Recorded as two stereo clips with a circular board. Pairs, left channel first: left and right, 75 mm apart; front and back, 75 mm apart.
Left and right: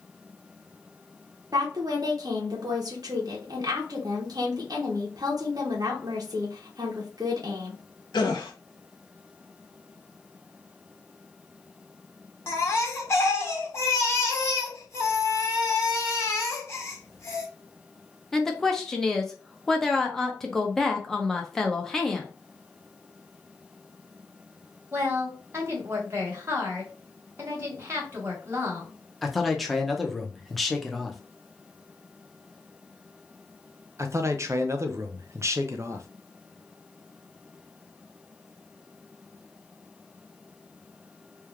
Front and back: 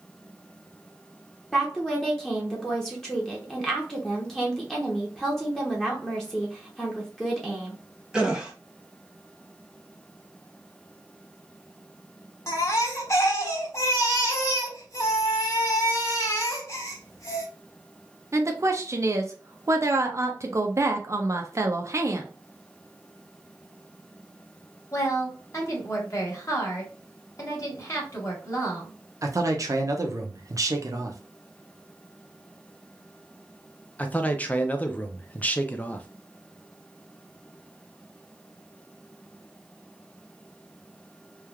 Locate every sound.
1.5 s a woman speaking: 80° right, 0.8 m
8.1 s a gasp: 100° left, 0.8 m
12.5 s a baby crying: 40° left, 1.0 m
18.3 s a woman speaking: 170° left, 0.5 m
24.9 s a woman speaking: 40° right, 1.4 m
29.2 s a man speaking: straight behind, 0.7 m
34.0 s a man speaking: 60° right, 0.5 m